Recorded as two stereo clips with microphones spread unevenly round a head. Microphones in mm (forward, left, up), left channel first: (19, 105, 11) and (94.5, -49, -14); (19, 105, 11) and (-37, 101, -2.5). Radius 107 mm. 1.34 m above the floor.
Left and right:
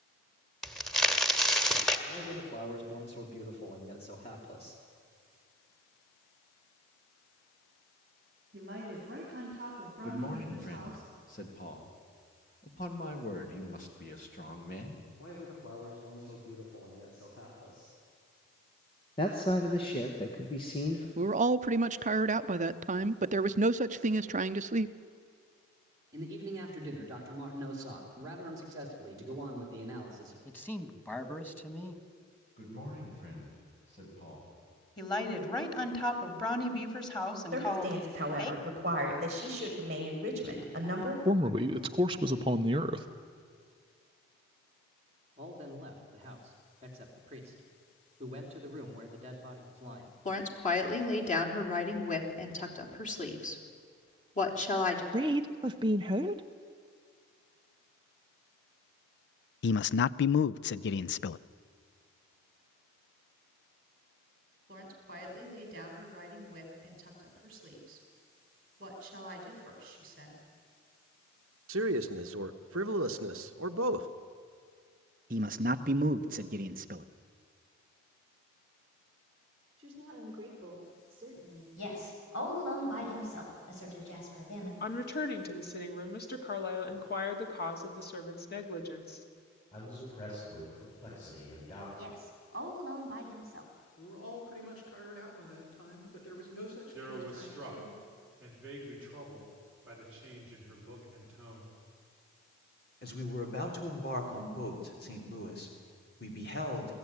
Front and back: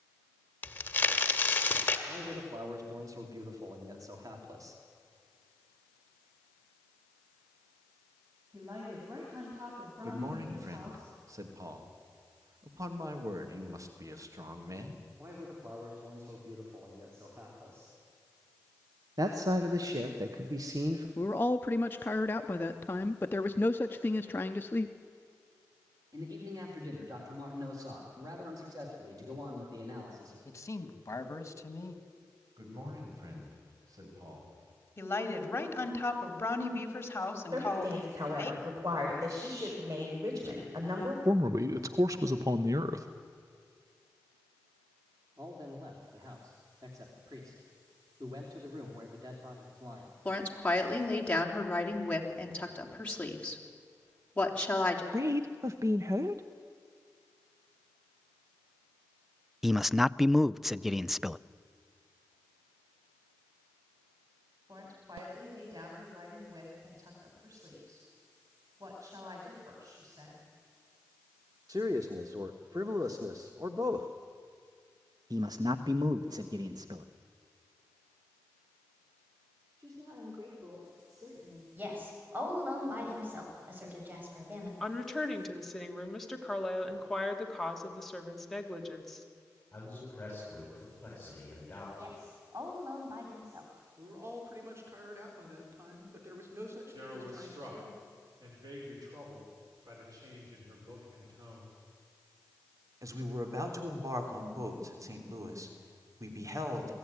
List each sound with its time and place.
0.6 s a crack: 35° left, 1.5 m
2.1 s a man speaking: straight behind, 3.5 m
8.5 s a woman speaking: 115° right, 4 m
10.0 s a man speaking: 175° left, 2.5 m
15.2 s a man speaking: 140° left, 4 m
19.2 s a man speaking: 175° right, 1.1 m
21.2 s a man speaking: 65° right, 0.6 m
26.1 s a man speaking: 140° right, 4 m
30.4 s a man speaking: 35° left, 1.9 m
32.6 s a man speaking: 175° left, 6 m
35.0 s a woman speaking: 50° left, 3 m
37.5 s a woman speaking: 125° right, 5 m
41.2 s a man speaking: 130° right, 0.7 m
45.4 s a man speaking: 130° right, 3 m
50.2 s a woman speaking: 70° left, 3.5 m
55.1 s a woman speaking: 130° right, 0.7 m
59.6 s a man speaking: 95° left, 0.5 m
64.7 s a woman speaking: 115° right, 4.5 m
71.7 s a man speaking: 100° right, 1.1 m
75.3 s a man speaking: 120° right, 0.8 m
79.8 s a woman speaking: 135° right, 4.5 m
81.8 s a woman speaking: 130° left, 8 m
84.8 s a woman speaking: 90° left, 3 m
89.7 s a man speaking: 70° left, 8.5 m
92.0 s a woman speaking: 115° right, 4 m
94.0 s a man speaking: 145° left, 4.5 m
96.9 s a man speaking: 145° right, 5 m
103.0 s a man speaking: 165° left, 3 m